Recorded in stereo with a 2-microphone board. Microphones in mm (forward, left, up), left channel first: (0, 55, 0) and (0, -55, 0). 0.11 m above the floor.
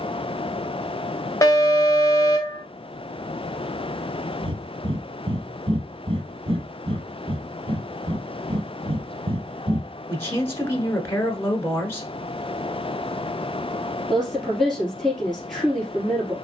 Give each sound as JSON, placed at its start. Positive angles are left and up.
{"t": 1.4, "sound": "an alarm", "side_deg": 30, "distance_m": 1.2}
{"t": 4.4, "sound": "breathing", "side_deg": -55, "distance_m": 1.1}
{"t": 10.1, "sound": "a man speaking", "side_deg": 20, "distance_m": 1.1}
{"t": 14.1, "sound": "a woman speaking", "side_deg": 5, "distance_m": 2.5}